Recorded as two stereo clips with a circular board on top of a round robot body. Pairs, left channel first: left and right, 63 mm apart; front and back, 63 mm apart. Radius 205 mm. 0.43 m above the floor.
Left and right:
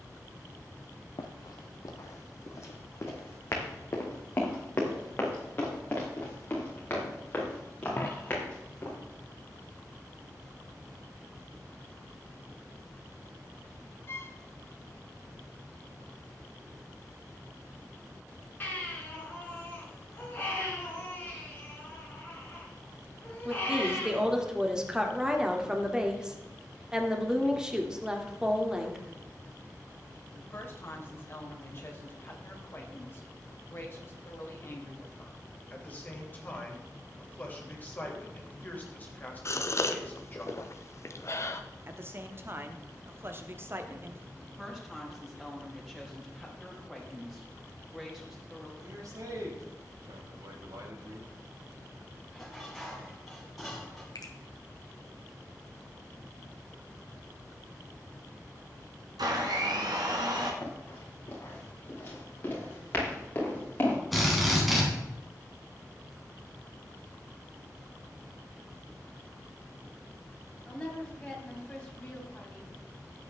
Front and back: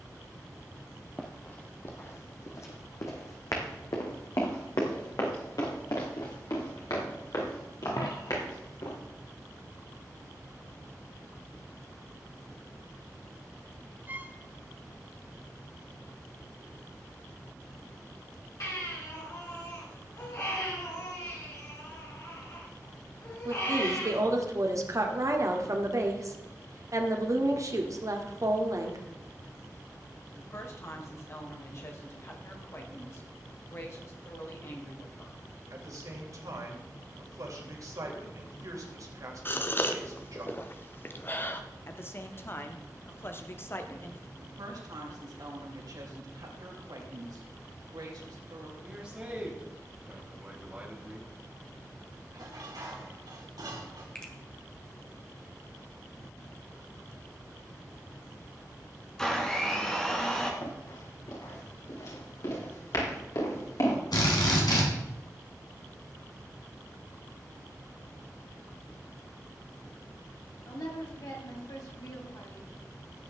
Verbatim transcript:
With these, the oldest wood is cut right out from the base, and the blooming shoots left full length. The first time since Eleanor had chosen to cut their acquaintance, Grace was thoroughly angry with her. At the same time, a flush of excitement and fierceness passed over the face of John. At the same time, a flush of excitement and the first time since Eleanor had chosen to cut their acquaintance, Grace was thoroughly... You're saved! Am I delighted to be? I'll never forget my first real party.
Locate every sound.
1.2 s running footsteps: 75° left, 0.9 m; by 8.9 s 25° left, 6 m
8.0 s a dropped coin: 35° left, 0.7 m
14.1 s a violin: 130° left, 1.3 m
18.6 s a baby crying: 30° left, 4.5 m
23.4 s a woman speaking: 165° right, 2 m
30.3 s a woman speaking: 40° left, 3.5 m
35.7 s a man speaking: 155° left, 3 m
39.5 s a gasp: 55° left, 1.1 m
41.9 s a man speaking: 45° right, 1.2 m
44.4 s a woman speaking: 175° right, 4 m
48.8 s a man speaking: 105° right, 4 m
52.3 s dishes clattering: straight behind, 4 m
54.1 s a finger snap: 75° left, 1.7 m
59.2 s a blender: 80° right, 1.9 m
60.6 s running footsteps: 35° left, 4.5 m; by 64.0 s 30° left, 7 m
64.1 s a drill: straight ahead, 3.5 m
70.7 s a woman speaking: 20° left, 4 m